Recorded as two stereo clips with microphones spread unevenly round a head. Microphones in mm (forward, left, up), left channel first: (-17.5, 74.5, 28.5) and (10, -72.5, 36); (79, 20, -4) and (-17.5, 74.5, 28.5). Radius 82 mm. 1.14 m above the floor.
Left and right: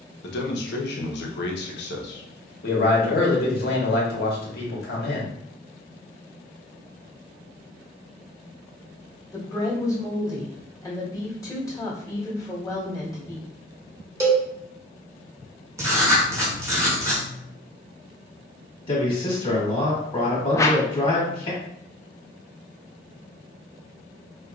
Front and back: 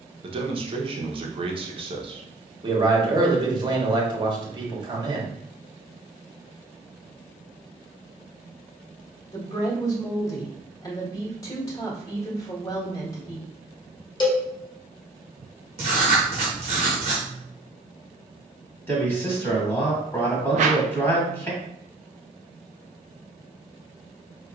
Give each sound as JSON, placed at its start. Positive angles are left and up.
{"t": 0.2, "sound": "a man speaking", "azimuth_deg": 110, "distance_m": 0.8}
{"t": 2.6, "sound": "a man speaking", "azimuth_deg": 95, "distance_m": 1.2}
{"t": 9.3, "sound": "a woman speaking", "azimuth_deg": 30, "distance_m": 1.3}
{"t": 14.2, "sound": "a cowbell", "azimuth_deg": -5, "distance_m": 0.9}
{"t": 15.8, "sound": "writing", "azimuth_deg": -150, "distance_m": 1.1}
{"t": 18.9, "sound": "a man speaking", "azimuth_deg": 40, "distance_m": 1.5}
{"t": 20.5, "sound": "a whoosh", "azimuth_deg": 160, "distance_m": 0.5}